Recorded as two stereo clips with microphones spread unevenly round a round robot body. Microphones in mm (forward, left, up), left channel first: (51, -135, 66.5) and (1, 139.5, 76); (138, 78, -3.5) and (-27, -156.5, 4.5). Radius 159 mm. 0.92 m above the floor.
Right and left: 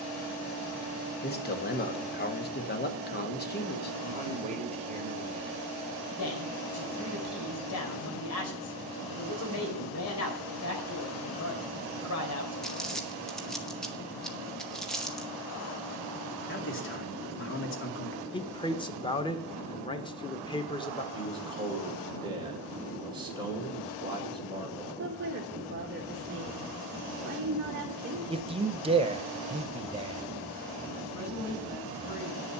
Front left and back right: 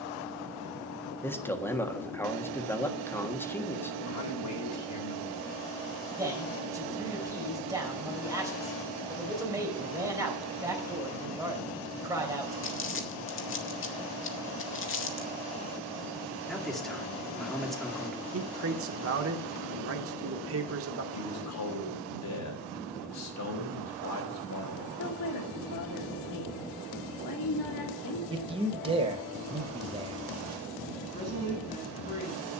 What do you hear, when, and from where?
1.2 s a man speaking: 25° right, 1.6 m
4.0 s a man speaking: 35° left, 4 m
6.2 s a man speaking: 45° right, 3.5 m
12.6 s crumpling: 10° left, 1.5 m
16.5 s a man speaking: 35° right, 2.5 m
18.3 s a man speaking: 145° right, 1.1 m
21.1 s a man speaking: 25° left, 4 m
25.0 s a woman speaking: 50° left, 1.4 m
28.3 s a man speaking: 165° left, 0.9 m
31.1 s a woman speaking: 15° right, 8.5 m